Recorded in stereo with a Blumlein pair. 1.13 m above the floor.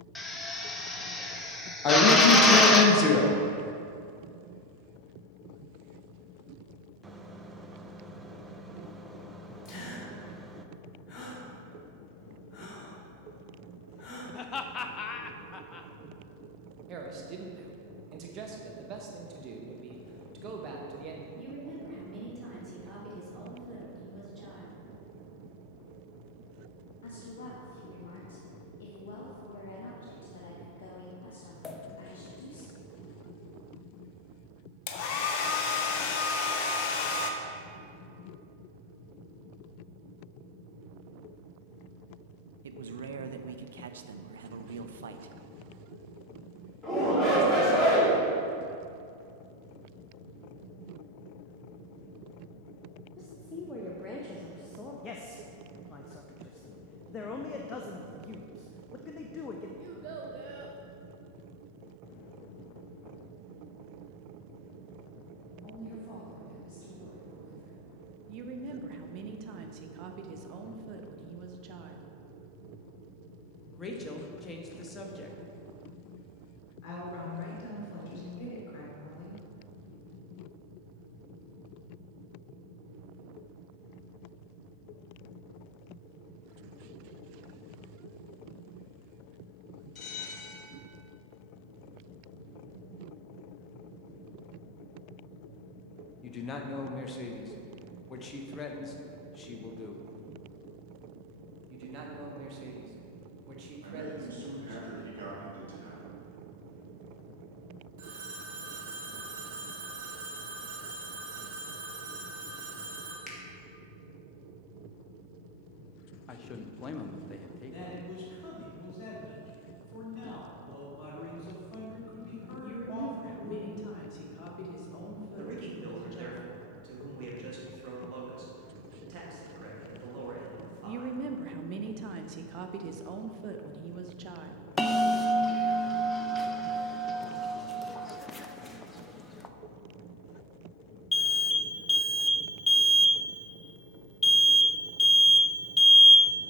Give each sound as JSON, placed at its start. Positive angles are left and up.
{"t": 0.1, "sound": "a drill", "azimuth_deg": 15, "distance_m": 0.7}
{"t": 1.8, "sound": "a woman speaking", "azimuth_deg": 35, "distance_m": 1.0}
{"t": 7.0, "sound": "a microwave", "azimuth_deg": -10, "distance_m": 0.5}
{"t": 9.7, "sound": "a gasp", "azimuth_deg": 30, "distance_m": 2.5}
{"t": 14.3, "sound": "laughter", "azimuth_deg": 25, "distance_m": 0.7}
{"t": 16.9, "sound": "a man speaking", "azimuth_deg": -30, "distance_m": 1.0}
{"t": 21.3, "sound": "a woman speaking", "azimuth_deg": -15, "distance_m": 2.5}
{"t": 27.0, "sound": "a woman speaking", "azimuth_deg": 55, "distance_m": 0.9}
{"t": 31.6, "sound": "a pop", "azimuth_deg": 15, "distance_m": 0.6}
{"t": 34.9, "sound": "a hair dryer", "azimuth_deg": 45, "distance_m": 0.7}
{"t": 42.6, "sound": "a man speaking", "azimuth_deg": -65, "distance_m": 0.5}
{"t": 46.8, "sound": "a shout", "azimuth_deg": 10, "distance_m": 3.0}
{"t": 53.2, "sound": "a woman speaking", "azimuth_deg": 15, "distance_m": 1.0}
{"t": 55.0, "sound": "a man speaking", "azimuth_deg": 25, "distance_m": 0.6}
{"t": 59.8, "sound": "a child speaking", "azimuth_deg": -45, "distance_m": 0.7}
{"t": 65.6, "sound": "a woman speaking", "azimuth_deg": 15, "distance_m": 1.9}
{"t": 68.3, "sound": "a woman speaking", "azimuth_deg": -40, "distance_m": 0.9}
{"t": 73.7, "sound": "a woman speaking", "azimuth_deg": 20, "distance_m": 1.2}
{"t": 76.8, "sound": "a woman speaking", "azimuth_deg": 45, "distance_m": 3.0}
{"t": 90.0, "sound": "a bell", "azimuth_deg": 35, "distance_m": 2.0}
{"t": 96.2, "sound": "a man speaking", "azimuth_deg": 25, "distance_m": 0.9}
{"t": 101.7, "sound": "a man speaking", "azimuth_deg": -35, "distance_m": 1.6}
{"t": 103.8, "sound": "a man speaking", "azimuth_deg": -70, "distance_m": 2.5}
{"t": 108.0, "sound": "a phone ringing", "azimuth_deg": -55, "distance_m": 1.4}
{"t": 113.3, "sound": "a finger snap", "azimuth_deg": 15, "distance_m": 1.5}
{"t": 116.3, "sound": "a man speaking", "azimuth_deg": 30, "distance_m": 0.7}
{"t": 117.7, "sound": "a man speaking", "azimuth_deg": 25, "distance_m": 2.5}
{"t": 122.6, "sound": "a woman speaking", "azimuth_deg": 35, "distance_m": 2.0}
{"t": 125.4, "sound": "a man speaking", "azimuth_deg": -45, "distance_m": 2.5}
{"t": 130.8, "sound": "a woman speaking", "azimuth_deg": -40, "distance_m": 0.8}
{"t": 134.8, "sound": "a bell", "azimuth_deg": 10, "distance_m": 0.5}
{"t": 141.1, "sound": "an alarm", "azimuth_deg": 10, "distance_m": 0.5}